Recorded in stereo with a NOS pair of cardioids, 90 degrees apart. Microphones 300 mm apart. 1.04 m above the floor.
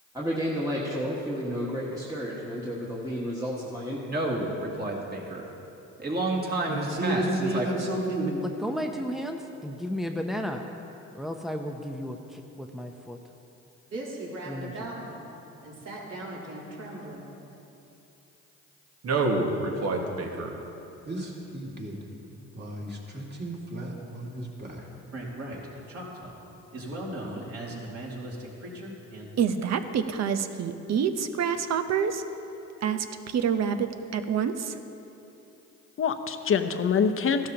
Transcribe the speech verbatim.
I regained the lake shore, feeling no great discouragement over the lean results of my in- No, replied the baker. A long time has passed since I... something. Let go my two hands and give me a banana, or else I will give you a kick with my foot. This he wrapped about and sat down again, trembling. No, replied the baker. This he did by stretching flat on his back. Frank Wright, Choctaw, is well known as an evangelistic preacher in... Is that because he eats grasshoppers? Asked Peter Rabbit at once. What gentleman can't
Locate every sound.
0.1 s a man speaking: 10° right, 1.5 m
4.1 s a man speaking: 35° right, 2 m
6.7 s a man speaking: 65° right, 2.5 m
8.4 s a woman speaking: straight ahead, 0.6 m
13.9 s a woman speaking: 60° right, 3.5 m
19.0 s a man speaking: 60° right, 1.5 m
21.1 s a man speaking: 35° right, 2.5 m
25.1 s a man speaking: 50° right, 3 m
29.4 s a woman speaking: 60° right, 0.8 m
36.0 s a woman speaking: 45° left, 0.8 m